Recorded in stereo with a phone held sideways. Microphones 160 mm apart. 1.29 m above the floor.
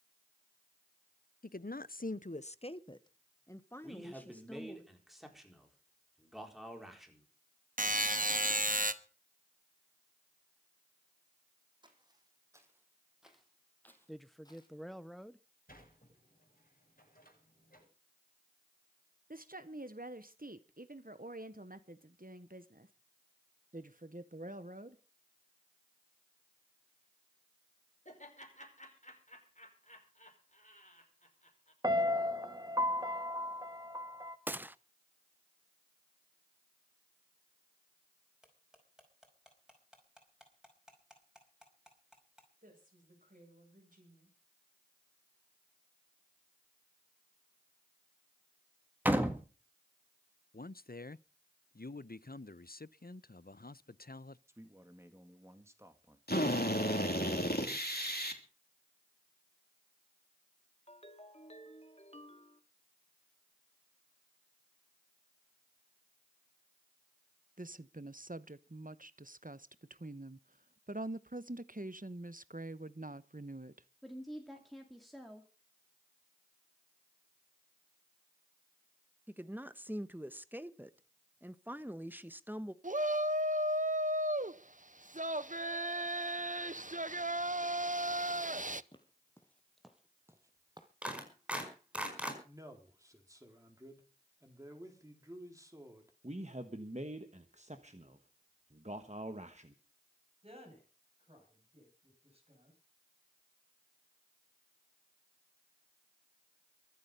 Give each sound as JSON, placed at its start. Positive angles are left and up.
{"t": 1.4, "sound": "a woman speaking", "side_deg": 65, "distance_m": 0.6}
{"t": 3.8, "sound": "a man speaking", "side_deg": 0, "distance_m": 4.5}
{"t": 7.8, "sound": "a buzzer", "side_deg": -60, "distance_m": 1.2}
{"t": 11.8, "sound": "footsteps", "side_deg": -30, "distance_m": 4.0}
{"t": 14.1, "sound": "a man speaking", "side_deg": 0, "distance_m": 0.7}
{"t": 15.7, "sound": "a sliding door", "side_deg": 65, "distance_m": 8.5}
{"t": 19.3, "sound": "a woman speaking", "side_deg": -65, "distance_m": 1.0}
{"t": 23.7, "sound": "a man speaking", "side_deg": -60, "distance_m": 1.1}
{"t": 28.1, "sound": "laughter", "side_deg": 50, "distance_m": 5.0}
{"t": 31.8, "sound": "a piano", "side_deg": -25, "distance_m": 1.3}
{"t": 34.5, "sound": "a gunshot", "side_deg": -10, "distance_m": 0.5}
{"t": 38.4, "sound": "cutlery clinking", "side_deg": -5, "distance_m": 5.0}
{"t": 42.6, "sound": "a woman speaking", "side_deg": -55, "distance_m": 7.5}
{"t": 49.0, "sound": "a door slam", "side_deg": -10, "distance_m": 1.8}
{"t": 50.5, "sound": "a man speaking", "side_deg": 70, "distance_m": 0.5}
{"t": 54.5, "sound": "a man speaking", "side_deg": -15, "distance_m": 2.0}
{"t": 56.3, "sound": "a drill", "side_deg": 85, "distance_m": 3.0}
{"t": 60.9, "sound": "a ringtone", "side_deg": 40, "distance_m": 1.9}
{"t": 67.6, "sound": "a woman speaking", "side_deg": -60, "distance_m": 0.8}
{"t": 74.0, "sound": "a woman speaking", "side_deg": 0, "distance_m": 2.0}
{"t": 79.3, "sound": "a woman speaking", "side_deg": -15, "distance_m": 0.9}
{"t": 82.8, "sound": "a shout", "side_deg": -55, "distance_m": 0.7}
{"t": 88.9, "sound": "footsteps", "side_deg": 30, "distance_m": 1.9}
{"t": 91.0, "sound": "a clap", "side_deg": -10, "distance_m": 5.0}
{"t": 92.4, "sound": "a man speaking", "side_deg": -20, "distance_m": 4.0}
{"t": 96.2, "sound": "a man speaking", "side_deg": -45, "distance_m": 1.2}
{"t": 100.4, "sound": "a woman speaking", "side_deg": -40, "distance_m": 6.5}